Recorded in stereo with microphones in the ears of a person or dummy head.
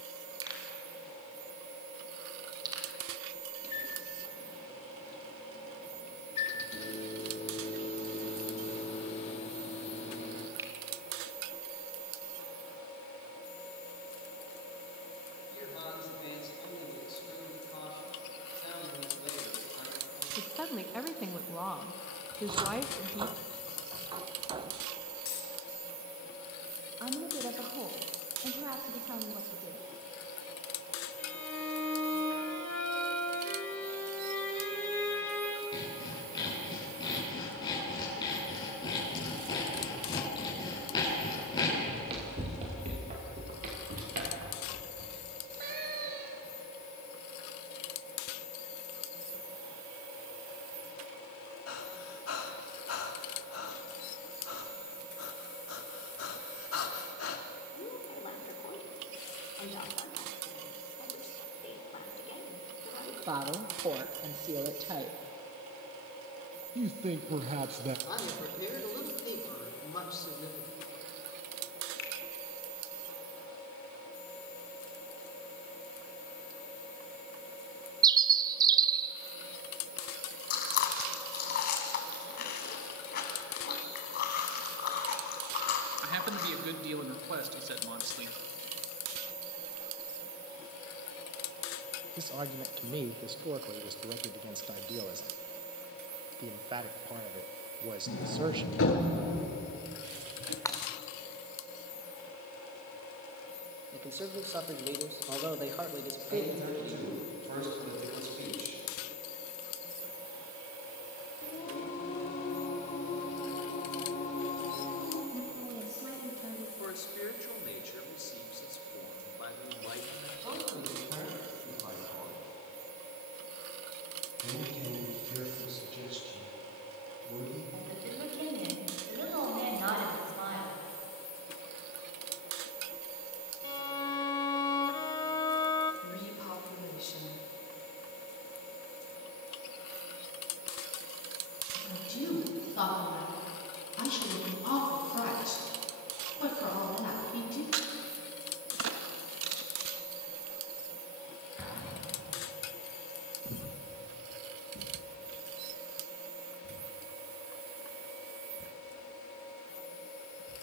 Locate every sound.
0.4 s a pop: 20° right (ahead or behind), 4 m
3.6 s a microwave: 40° left (ahead or behind), 1.9 m
10.6 s a finger snap: 10° right (ahead or behind), 1.7 m
15.5 s a man speaking: 30° left (ahead or behind), 7 m
20.4 s a woman speaking: centre (ahead or behind), 1.1 m
22.3 s a cupboard door: 30° right (ahead or behind), 0.7 m
25.2 s a dropped coin: 60° left (ahead or behind), 2.5 m
27.0 s a woman speaking: 15° right (ahead or behind), 1.8 m
31.2 s a violin: 10° left (ahead or behind), 10 m
35.7 s sawing: 25° left (ahead or behind), 9.5 m
41.9 s running footsteps: 25° right (ahead or behind), 7.5 m; by 45.2 s 60° right (ahead or behind), 8 m
45.3 s a cat meowing: 50° right (ahead or behind), 3.5 m
51.7 s breathing: 85° left, 2 m
57.7 s a woman speaking: 35° left (ahead or behind), 3.5 m
63.3 s a woman speaking: 20° right (ahead or behind), 1.2 m
66.8 s a man speaking: 35° right (ahead or behind), 0.9 m
68.1 s a man speaking: 20° left (ahead or behind), 4 m
72.0 s a finger snap: 70° left (ahead or behind), 2.5 m
78.0 s a bird: 20° right (ahead or behind), 0.6 m
80.5 s chewing: 55° left (ahead or behind), 3 m
86.0 s a man speaking: 55° right (ahead or behind), 2 m
92.2 s a man speaking: 30° right (ahead or behind), 0.7 m
98.1 s a sliding door: 80° left, 6.5 m
100.7 s breaking glass: 15° left (ahead or behind), 2.0 m
103.9 s a man speaking: 10° right (ahead or behind), 1.6 m
106.3 s a man speaking: 50° right (ahead or behind), 7 m
111.4 s singing: 45° left (ahead or behind), 3 m
115.3 s a woman speaking: 15° right (ahead or behind), 3 m
116.8 s a man speaking: 80° left, 3 m
120.4 s a man speaking: 25° right (ahead or behind), 8.5 m
124.4 s a man speaking: 30° right (ahead or behind), 8.5 m
127.7 s a woman speaking: 65° right (ahead or behind), 6 m
133.6 s a violin: 25° left (ahead or behind), 1.5 m
136.0 s a woman speaking: 90° left, 4.5 m
141.8 s a woman speaking: 50° left (ahead or behind), 9 m
147.7 s a crack: 70° right (ahead or behind), 2.0 m
151.6 s an explosion: 10° right (ahead or behind), 6.5 m
153.4 s breathing: 60° left (ahead or behind), 1.6 m